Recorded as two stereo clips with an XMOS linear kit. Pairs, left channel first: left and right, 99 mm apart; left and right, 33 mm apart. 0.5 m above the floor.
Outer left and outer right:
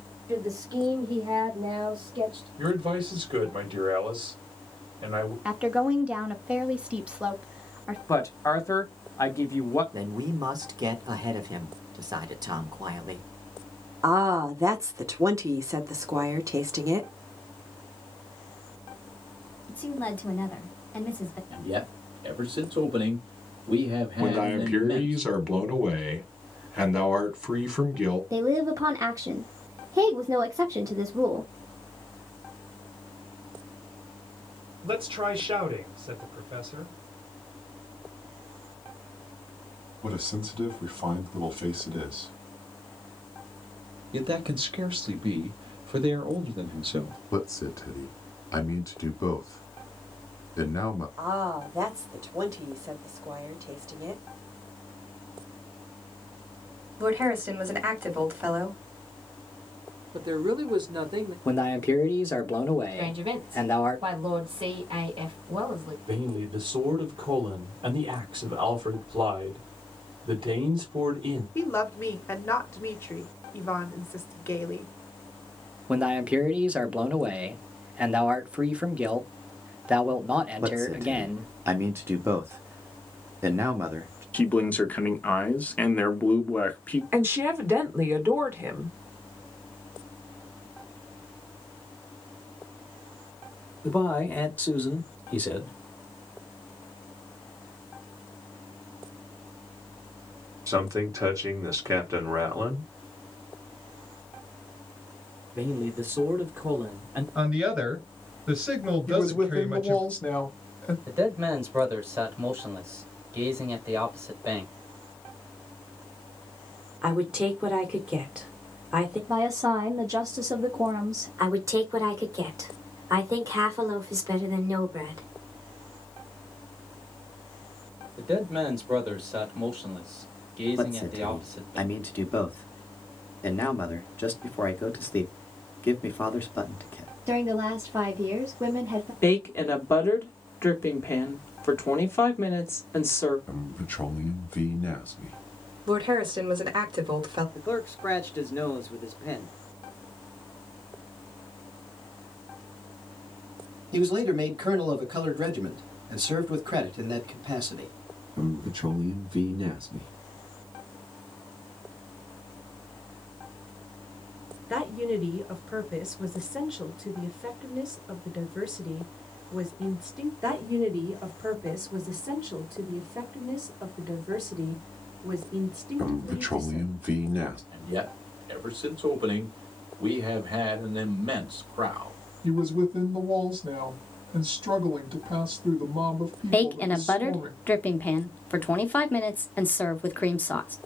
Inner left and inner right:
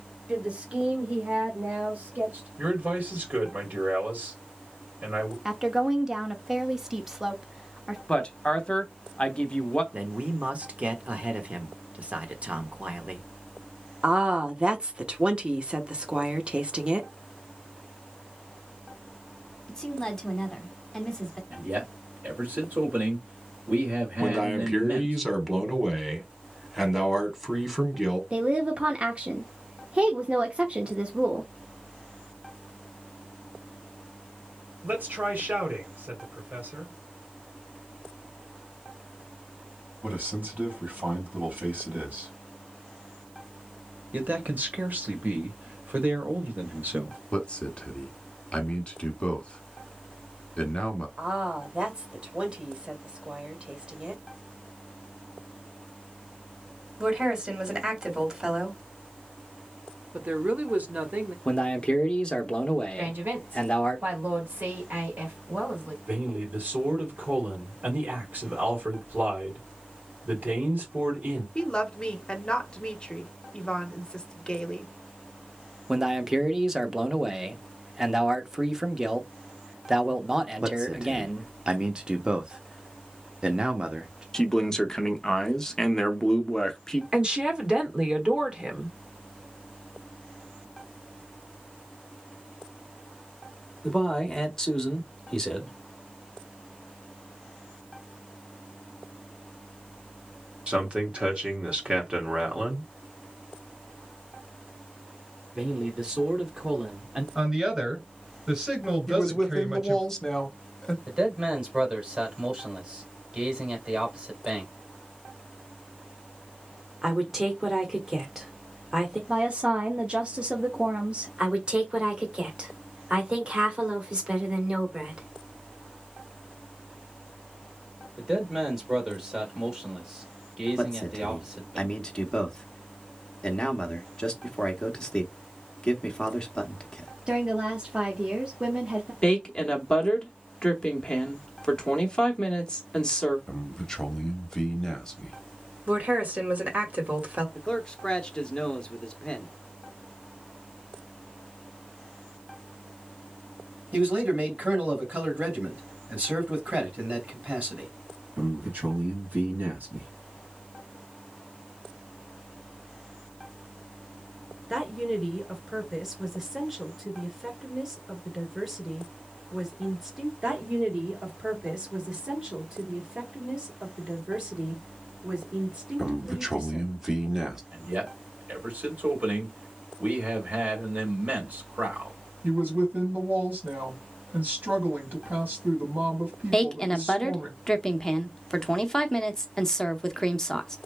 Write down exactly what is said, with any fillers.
Did the scheme he had now sketched? Your advice is good, my dear Alice, and I... W After going down a fairly steep slope, Ar But, Arthur, I give you what... Then we must get ahead of him, decided Tom quietly. Ah, that's the twenty, said the squire, tasting it. It soon led to another, and Missus B And yet, ever since opening, we have had... When thy impurities are blown away, and thou art free from guilt... They live upon action. Hague was no exception to this rule. Let's try shouting, said the professor. What a sensitive, refined little face it is. Yet that can scarcely be, for they are older than himself. But, said Teddy, I mean to do both. And now my... Ah, that's the twenty, said the squire, tasting it. Lord Harrison was an active old fellow. But there really was nothing... When thy impurities are blown away, Strange Events, and thou art... by Lord C A F Wellesley. Vainly the sword of Colin and the axe of Alfred plied. The Danes poured in. He loved me, and not Dmitri, Yvonne insisted gaily. When thy impurities are blown away, and thou art free from guilt, thou wilt not enter again. I mean to do both. And now, mother... She blinks her cunning eyes, and their blue-black peep... And she evidently adored him. Goodbye, Aunt Susan, he said. Something touching this Captain Ratlin? Vainly the sword of Colin, and... On the other, the signal doesn't carry much... the walls now. The dead man's brother sat motionless, gazing at the opposite bank. I would take what I could get. I think by a sign, the justice of the quorums. I would take what I could get. I think half a loaf is better than no bread. The dead man's brother sat motionless, gazing at the opposite bank. I mean to do both. And now, mother, just before I go to sleep, give me father's button to kiss. During the last five years, women had... Bake in a buttered dripping pan for twenty-five minutes and serve... Petroleum v. Nasby. Lord Harrison was an active old fellow. The clerk scratched his nose with his pen. He was later made colonel of a colored regiment and served with credit in that capacity. Petroleum v. Nasby. That unity of purpose was essential to the effectiveness of the diversity was instinct. That unity of purpose was essential to the effectiveness of the diversity was instinctively Petroleum v. Nasby. And yet, ever since opening, we have had an immense crowd. He was within the walls now, and struggling to pass through the mob of people. Bake in a buttered dripping pan for twenty-five minutes and serve with cream sauce.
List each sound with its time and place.
0.3 s a woman speaking: 25° right (ahead or behind), 1.2 m; by 2.5 s 60° right (ahead or behind), 2.5 m
2.6 s a man speaking: 65° right (ahead or behind), 2 m
5.5 s a woman speaking: 10° right (ahead or behind), 0.9 m
8.1 s a woman speaking: 30° left (ahead or behind), 0.9 m
9.9 s a man speaking: 40° right (ahead or behind), 1.1 m
14.0 s a woman speaking: 30° right (ahead or behind), 0.8 m
19.7 s a woman speaking: 15° left (ahead or behind), 1.5 m
21.5 s a man speaking: 60° right (ahead or behind), 1.9 m
24.2 s a man speaking: 10° right (ahead or behind), 1.6 m
28.3 s a woman speaking: 35° right (ahead or behind), 0.8 m
34.8 s a man speaking: 65° right (ahead or behind), 1.9 m
40.0 s a man speaking: 60° right (ahead or behind), 2.5 m
44.1 s a man speaking: 65° right (ahead or behind), 1.5 m
47.3 s a man speaking: 35° left (ahead or behind), 1.2 m
51.2 s a woman speaking: 35° right (ahead or behind), 2 m
57.0 s a woman speaking: 25° right (ahead or behind), 2 m
60.1 s a woman speaking: 50° right (ahead or behind), 1.0 m
61.5 s a man speaking: 25° left (ahead or behind), 0.7 m
63.0 s a woman speaking: 75° right (ahead or behind), 2 m
66.1 s a man speaking: 60° right (ahead or behind), 2 m
71.5 s a woman speaking: 25° left (ahead or behind), 0.8 m
75.9 s a man speaking: 10° right (ahead or behind), 0.7 m
80.6 s a man speaking: 25° right (ahead or behind), 0.7 m
84.3 s a man speaking: 15° left (ahead or behind), 0.7 m
87.1 s a woman speaking: 25° right (ahead or behind), 1.4 m
93.8 s a man speaking: 20° left (ahead or behind), 1.3 m
100.7 s a man speaking: 35° right (ahead or behind), 1.5 m
105.5 s a man speaking: 25° right (ahead or behind), 1.5 m
107.3 s a woman speaking: 15° right (ahead or behind), 2 m
109.1 s a woman speaking: 15° left (ahead or behind), 1.0 m
111.1 s a man speaking: 30° right (ahead or behind), 2 m
117.0 s a woman speaking: 10° right (ahead or behind), 1.1 m
119.3 s a woman speaking: 35° right (ahead or behind), 0.8 m
121.4 s a woman speaking: 35° right (ahead or behind), 2.0 m
128.2 s a man speaking: 25° right (ahead or behind), 1.5 m
130.8 s a man speaking: 20° left (ahead or behind), 0.8 m
137.3 s a woman speaking: 25° right (ahead or behind), 0.9 m
139.2 s a woman speaking: 25° left (ahead or behind), 0.9 m
143.5 s a man speaking: 20° left (ahead or behind), 1.2 m
145.9 s a woman speaking: 50° right (ahead or behind), 1.9 m
147.6 s a man speaking: 25° left (ahead or behind), 0.7 m
153.9 s a man speaking: 50° right (ahead or behind), 2 m
158.4 s a man speaking: 60° right (ahead or behind), 2.5 m
164.7 s a woman speaking: 5° right (ahead or behind), 1.8 m
170.4 s a woman speaking: 35° right (ahead or behind), 1.9 m
176.0 s a man speaking: 15° right (ahead or behind), 1.6 m
177.7 s a man speaking: 55° right (ahead or behind), 2 m
182.4 s a woman speaking: 60° right (ahead or behind), 2.5 m
186.5 s a woman speaking: 20° left (ahead or behind), 0.7 m